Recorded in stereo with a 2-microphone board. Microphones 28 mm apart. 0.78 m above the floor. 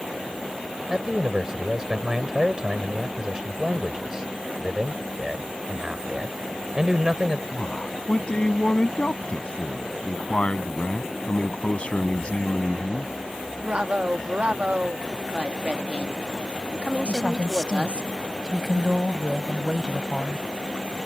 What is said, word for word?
At the university, I spent my entire time in the acquisition of languages, living, dead, and half-dead, and knew nothing of... What do you want a doctor for? Inquired the rat, coming closer and examining him. Bravo, bravo, cried Fredkin. Coming to report us. To be condoled with and waited upon.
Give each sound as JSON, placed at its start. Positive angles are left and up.
{"t": 0.9, "sound": "a man speaking", "side_deg": -20}
{"t": 7.5, "sound": "a man speaking", "side_deg": 40}
{"t": 13.6, "sound": "a woman speaking", "side_deg": -50}
{"t": 17.1, "sound": "a woman speaking", "side_deg": -5}